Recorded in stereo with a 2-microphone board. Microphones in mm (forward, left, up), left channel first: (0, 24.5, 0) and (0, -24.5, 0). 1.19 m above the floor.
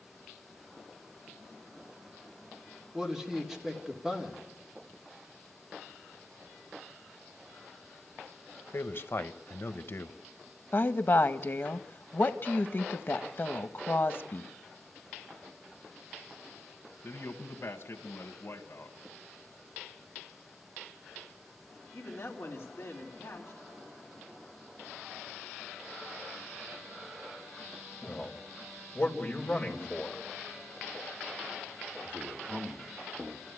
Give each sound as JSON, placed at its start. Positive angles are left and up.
{"t": 2.9, "sound": "a man speaking", "side_deg": -5, "distance_m": 3.0}
{"t": 8.7, "sound": "a man speaking", "side_deg": 50, "distance_m": 0.9}
{"t": 10.7, "sound": "a woman speaking", "side_deg": 45, "distance_m": 0.9}
{"t": 17.0, "sound": "a man speaking", "side_deg": 55, "distance_m": 1.5}
{"t": 21.9, "sound": "a man speaking", "side_deg": 45, "distance_m": 3.0}
{"t": 28.0, "sound": "a man speaking", "side_deg": 25, "distance_m": 4.0}
{"t": 32.0, "sound": "a man speaking", "side_deg": -20, "distance_m": 2.5}